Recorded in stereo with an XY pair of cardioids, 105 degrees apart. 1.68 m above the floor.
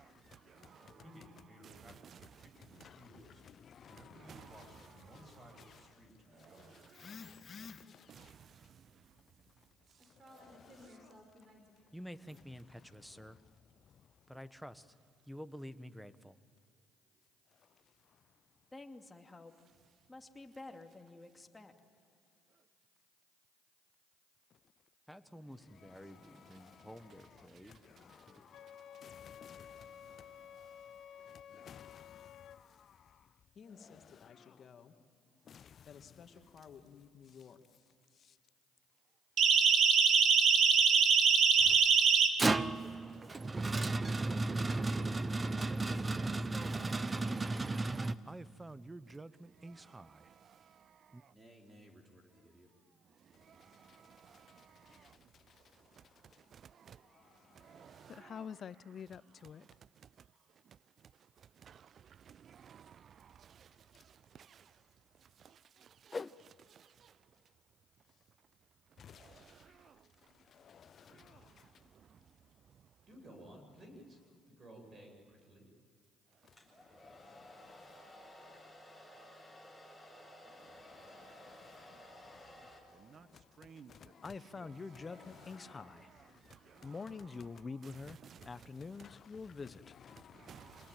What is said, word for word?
You may think me impetuous, sir, but I trust you will believe me grateful. Things, I hope, must be better than you expect. Cats almost invariably bring home their prey. He insisted I should go, that a special car would leave New York. I have found your judgment ace high. Nay, nay, retorted the idiot. But how was I to lead up to it? I have found your judgment ace high. Mornings you will read with her, afternoons you will visit.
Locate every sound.
0.8 s a man speaking: 30° right, 9.5 m
6.9 s a phone buzzing: 40° left, 1.7 m
10.0 s a woman speaking: 40° right, 5 m
11.9 s a man speaking: straight ahead, 1.2 m
18.7 s a woman speaking: 15° left, 2.5 m
25.1 s a man speaking: straight ahead, 1.4 m
28.5 s a flute: 65° left, 0.9 m
33.5 s a woman speaking: 50° left, 2 m
39.4 s a siren: 65° right, 2.5 m
42.4 s a rattle: 20° right, 0.8 m
48.2 s a man speaking: 15° right, 0.7 m
51.3 s a man speaking: 20° right, 4 m
58.1 s a woman speaking: 50° left, 0.5 m
64.3 s an explosion: 55° right, 0.8 m
66.1 s a whoosh: 25° left, 0.7 m
73.1 s a man speaking: 40° right, 9 m
76.5 s a hair dryer: 5° right, 8 m
82.9 s a man speaking: 45° right, 1.4 m
84.2 s a man speaking: 30° left, 0.9 m